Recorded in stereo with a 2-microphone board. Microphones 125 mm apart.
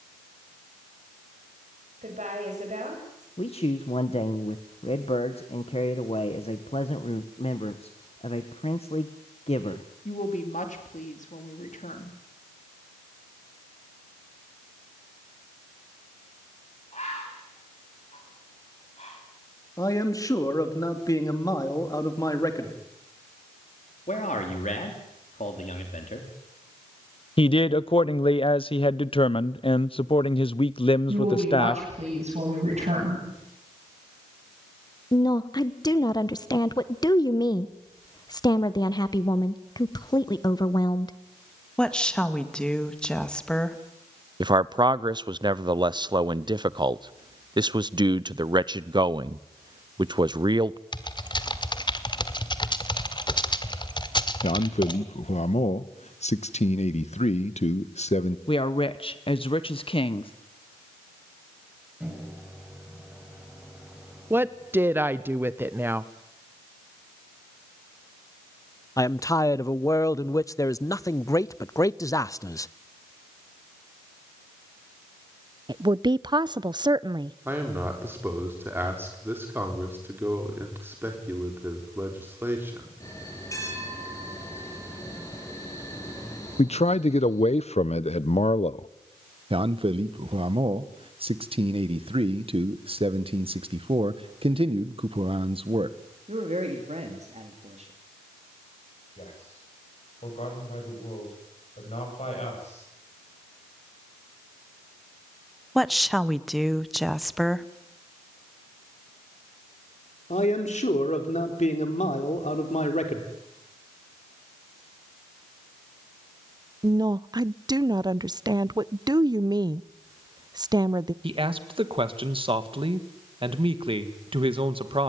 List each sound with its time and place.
2.0 s a woman speaking: 80° right, 8 m
3.4 s a man speaking: 55° left (ahead or behind), 1.5 m
10.1 s a woman speaking: 85° left, 4 m
16.9 s a bird: 60° left (ahead or behind), 7 m
19.8 s a man speaking: 30° left (ahead or behind), 3 m
24.1 s a man speaking: 80° left, 4 m
27.4 s a man speaking: 45° left (ahead or behind), 0.7 m
31.1 s a woman speaking: 65° right (ahead or behind), 10 m
35.1 s a woman speaking: 35° left (ahead or behind), 1.0 m
41.8 s a woman speaking: 10° left (ahead or behind), 2 m
44.4 s a man speaking: 40° right (ahead or behind), 0.7 m
50.9 s typing on a keyboard: 40° left (ahead or behind), 1.6 m
54.4 s a man speaking: 65° left (ahead or behind), 1.1 m
58.5 s a woman speaking: 45° left (ahead or behind), 1.0 m
62.0 s a microwave: 10° right (ahead or behind), 6.5 m
64.3 s a woman speaking: 20° right (ahead or behind), 0.8 m
69.0 s a man speaking: 25° left (ahead or behind), 0.5 m
75.7 s a woman speaking: 35° right (ahead or behind), 0.5 m
77.5 s a man speaking: 15° right (ahead or behind), 4.5 m
83.0 s a bell: 25° left (ahead or behind), 7 m
86.6 s a man speaking: 60° left (ahead or behind), 0.7 m
89.5 s a man speaking: 50° right (ahead or behind), 1.3 m
96.3 s a man speaking: 65° right (ahead or behind), 3.5 m
99.2 s a man speaking: 60° left (ahead or behind), 10 m
105.8 s a woman speaking: centre (ahead or behind), 0.9 m
110.3 s a man speaking: 70° left (ahead or behind), 4 m
116.8 s a woman speaking: 35° right (ahead or behind), 0.5 m
121.2 s a man speaking: 45° right (ahead or behind), 1.8 m